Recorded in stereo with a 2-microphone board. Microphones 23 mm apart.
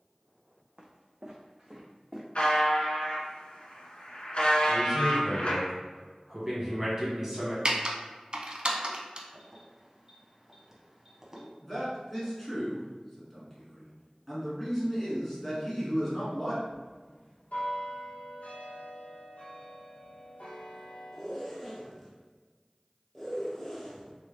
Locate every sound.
0.8 s footsteps: 40° right (ahead or behind), 0.6 m; by 2.2 s 10° right (ahead or behind), 1.2 m
2.4 s a buzzer: 55° left (ahead or behind), 0.7 m
4.7 s a man speaking: 20° right (ahead or behind), 1.4 m
7.7 s typing on a keyboard: 40° right (ahead or behind), 0.5 m
9.3 s keys jangling: 15° right (ahead or behind), 0.9 m
11.6 s a man speaking: 5° left (ahead or behind), 1.5 m
16.6 s a bell: 65° left (ahead or behind), 1.4 m
21.1 s a zipper: 10° left (ahead or behind), 1.6 m